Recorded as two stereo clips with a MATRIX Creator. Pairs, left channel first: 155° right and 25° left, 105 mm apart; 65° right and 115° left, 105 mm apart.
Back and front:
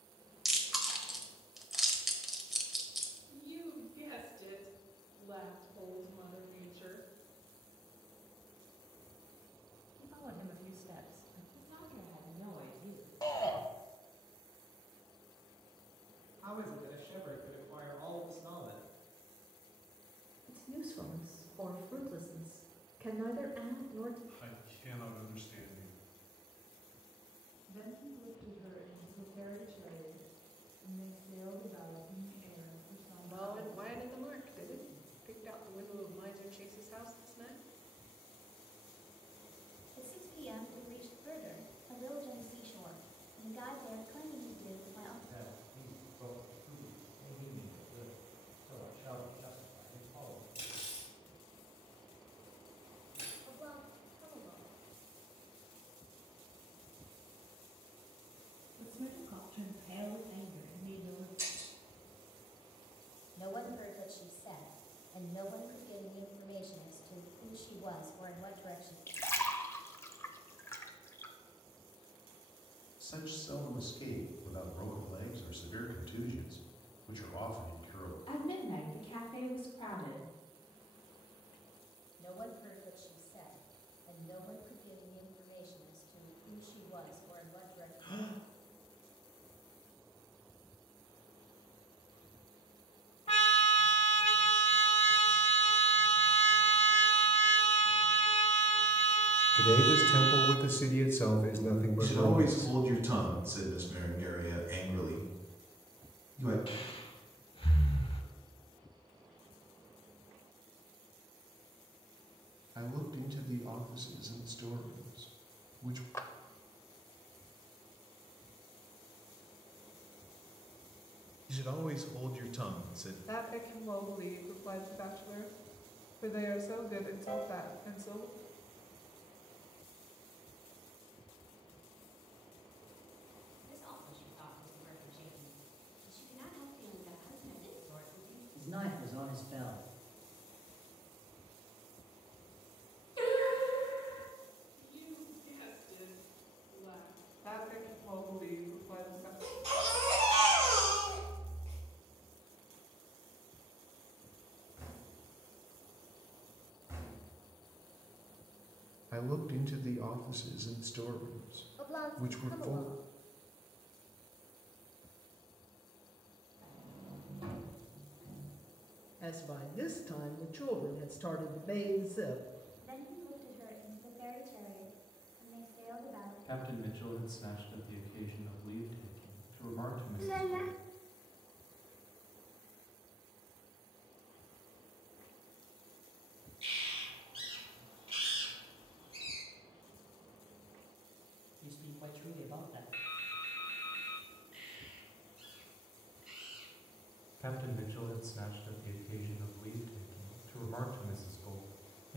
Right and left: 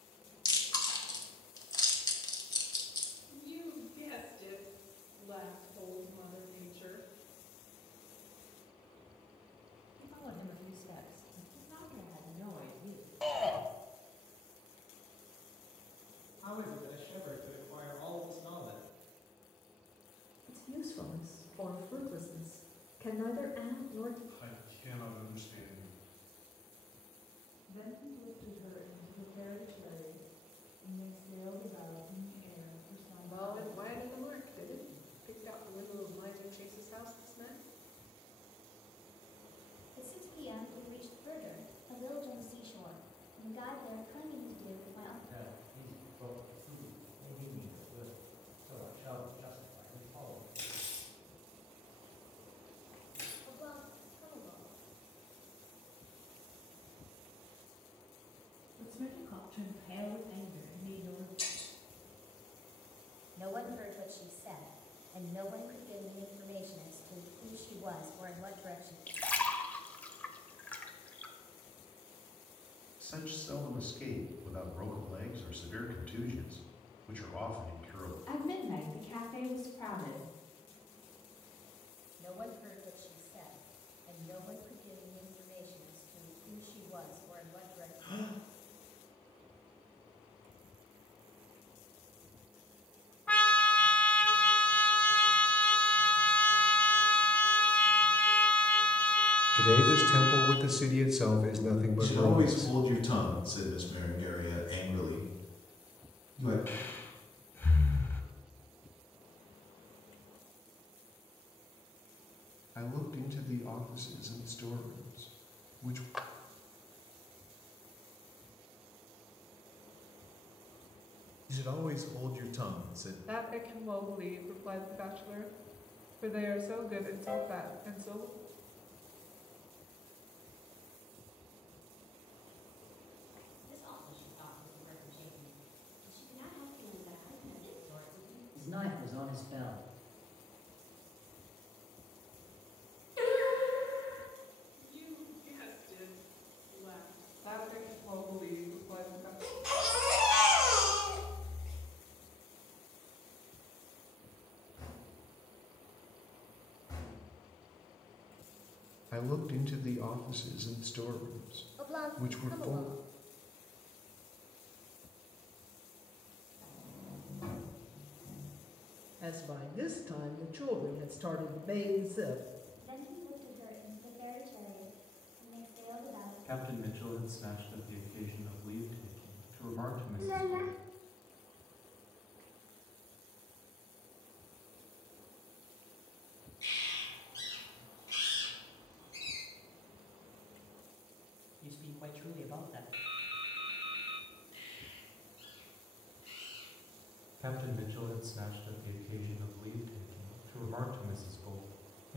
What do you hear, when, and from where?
0.5 s chewing: 65° right, 1.5 m
3.3 s a woman speaking: 30° right, 3.5 m
10.0 s a woman speaking: 35° right, 1.5 m
11.5 s a woman speaking: 10° left, 4.5 m
13.2 s a shout: 160° right, 1.1 m
16.4 s a man speaking: 40° right, 4 m
20.5 s a woman speaking: 35° right, 1.0 m
24.3 s a man speaking: 85° right, 1.8 m
27.7 s a woman speaking: 60° right, 3 m
33.2 s a woman speaking: 55° right, 1.4 m
40.0 s a woman speaking: 80° right, 1.9 m
45.3 s a man speaking: 50° left, 2.5 m
50.5 s cutlery clinking: 130° right, 4 m
53.5 s a woman speaking: 40° right, 1.1 m
58.8 s a woman speaking: 15° left, 4 m
61.4 s breaking glass: 40° right, 4.5 m
63.4 s a woman speaking: 175° left, 1.6 m
69.1 s a splash: 125° right, 0.7 m
73.0 s a man speaking: 140° right, 2 m
78.3 s a woman speaking: 120° right, 4.5 m
82.2 s a woman speaking: 130° right, 1.7 m
88.0 s a gasp: 115° right, 1.2 m
93.3 s a trumpet: 145° right, 0.8 m
99.5 s a man speaking: 170° right, 1.0 m
102.0 s a man speaking: 40° right, 3.5 m
106.7 s breathing: 135° right, 0.8 m
112.8 s a man speaking: 10° right, 1.5 m
116.1 s a clap: 165° right, 0.7 m
121.5 s a man speaking: 95° left, 0.9 m
123.3 s a woman speaking: straight behind, 1.0 m
127.3 s a piano: 150° right, 2.5 m
133.7 s a woman speaking: 70° right, 3.5 m
138.5 s a man speaking: 60° left, 3.5 m
143.2 s singing: 120° right, 1.9 m
144.7 s a woman speaking: 125° right, 4 m
147.4 s a woman speaking: 90° right, 2.5 m
149.4 s a baby crying: 30° left, 3 m
154.8 s knocking: 30° right, 1.4 m
159.1 s a man speaking: 5° right, 1.0 m
161.8 s a woman speaking: 175° right, 0.9 m
166.6 s a sliding door: 15° right, 2.5 m
169.2 s a woman speaking: 155° left, 0.9 m
172.8 s a woman speaking: 80° left, 3 m
176.4 s a man speaking: 125° right, 2.5 m
180.2 s a child speaking: 125° left, 0.5 m
186.6 s a bird: 10° right, 3 m
191.6 s a man speaking: 5° left, 1.7 m
192.9 s dripping: 145° left, 0.7 m
194.5 s a bird: 60° right, 3 m
197.4 s a man speaking: 150° left, 1.5 m